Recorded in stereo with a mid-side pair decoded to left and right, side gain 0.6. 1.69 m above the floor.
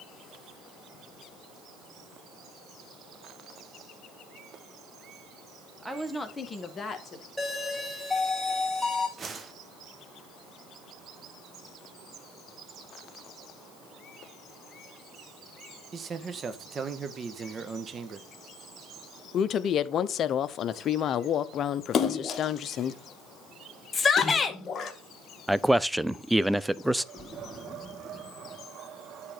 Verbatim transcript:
I was not thinking of that today. She set herself to telling her beads in her own chamber. Rouletabille at once set off on a three-mile walk round Professor Stangerson's... Stop it! I question, even if it were...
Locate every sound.
5.8 s a woman speaking: 5° right, 1.6 m; by 7.3 s 45° left, 2.5 m
7.4 s a doorbell: 10° left, 3 m
9.2 s a whoosh: 30° right, 1.4 m
15.9 s a man speaking: 35° right, 1.4 m
19.3 s a woman speaking: 50° left, 0.8 m
21.9 s a splash: 45° left, 1.6 m
23.9 s a shout: 30° left, 1.0 m
25.5 s a man speaking: 5° right, 0.5 m
27.1 s a splash: 20° left, 3 m